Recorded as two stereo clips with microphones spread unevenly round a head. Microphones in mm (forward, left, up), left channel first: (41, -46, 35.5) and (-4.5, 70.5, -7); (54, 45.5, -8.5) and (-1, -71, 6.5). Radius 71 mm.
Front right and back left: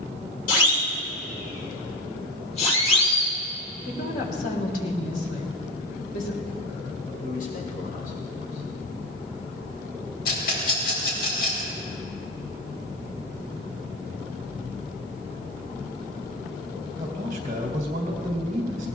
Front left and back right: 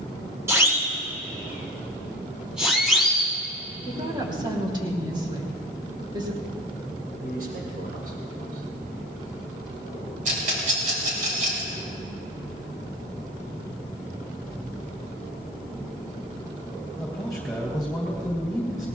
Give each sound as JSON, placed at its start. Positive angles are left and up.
{"t": 0.5, "sound": "a siren", "azimuth_deg": -45, "distance_m": 4.0}
{"t": 3.9, "sound": "a woman speaking", "azimuth_deg": -60, "distance_m": 3.0}
{"t": 7.2, "sound": "a man speaking", "azimuth_deg": -105, "distance_m": 2.5}
{"t": 10.2, "sound": "a rattle", "azimuth_deg": -90, "distance_m": 4.0}
{"t": 17.0, "sound": "a man speaking", "azimuth_deg": 155, "distance_m": 3.0}